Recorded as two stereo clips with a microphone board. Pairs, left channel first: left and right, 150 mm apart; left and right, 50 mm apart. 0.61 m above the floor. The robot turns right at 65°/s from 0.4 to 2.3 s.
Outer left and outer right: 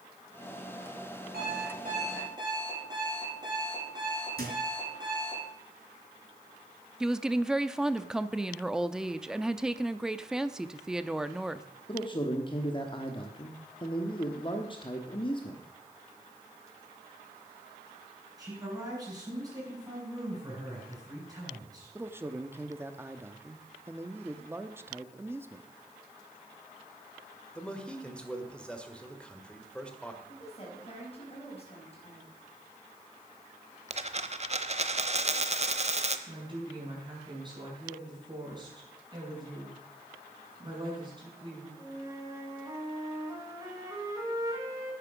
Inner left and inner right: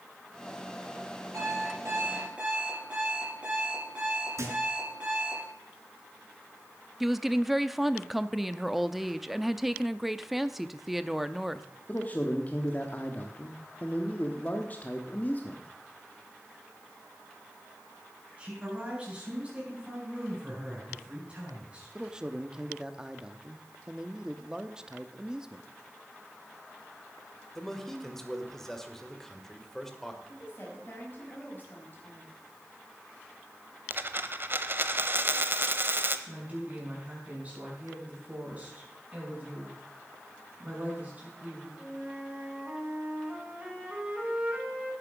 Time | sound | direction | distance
1.3 | an alarm clock | 85° right | 6 m
4.4 | a thud | 80° right | 3 m
7.0 | a woman speaking | 5° right (ahead or behind) | 0.5 m
11.9 | a man speaking | 30° left (ahead or behind) | 1.1 m
18.4 | a man speaking | 20° right (ahead or behind) | 7 m
21.9 | a man speaking | 15° right (ahead or behind) | 0.8 m
27.6 | a man speaking | 5° left (ahead or behind) | 1.7 m
30.3 | a woman speaking | 40° left (ahead or behind) | 4.5 m
33.9 | a dropped coin | 45° right (ahead or behind) | 0.8 m
36.3 | a woman speaking | 30° right (ahead or behind) | 6 m
41.8 | a flute | 20° right (ahead or behind) | 3 m